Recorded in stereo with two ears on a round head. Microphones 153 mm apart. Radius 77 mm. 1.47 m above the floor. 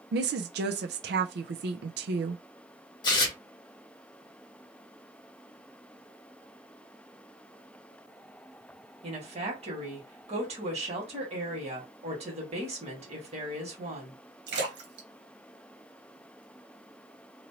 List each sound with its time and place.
0.1 s a woman speaking: 65° right (ahead or behind), 0.5 m
3.0 s tearing paper: 25° left (ahead or behind), 1.1 m
9.0 s a woman speaking: 40° right (ahead or behind), 1.8 m
14.5 s a splash: 70° right (ahead or behind), 1.4 m